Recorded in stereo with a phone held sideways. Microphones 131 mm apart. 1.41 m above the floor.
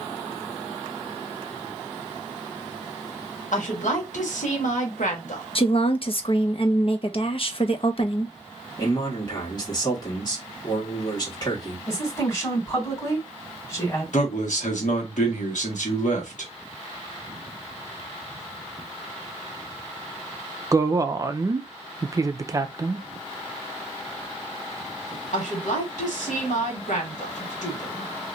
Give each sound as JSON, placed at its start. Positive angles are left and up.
{"t": 3.5, "sound": "a woman speaking", "side_deg": 75, "distance_m": 1.3}
{"t": 5.5, "sound": "a woman speaking", "side_deg": 45, "distance_m": 0.5}
{"t": 8.8, "sound": "a man speaking", "side_deg": 35, "distance_m": 1.8}
{"t": 11.9, "sound": "a woman speaking", "side_deg": 30, "distance_m": 2.5}
{"t": 14.1, "sound": "a man speaking", "side_deg": 75, "distance_m": 1.3}
{"t": 20.7, "sound": "a woman speaking", "side_deg": -25, "distance_m": 0.5}
{"t": 25.3, "sound": "a woman speaking", "side_deg": 75, "distance_m": 1.6}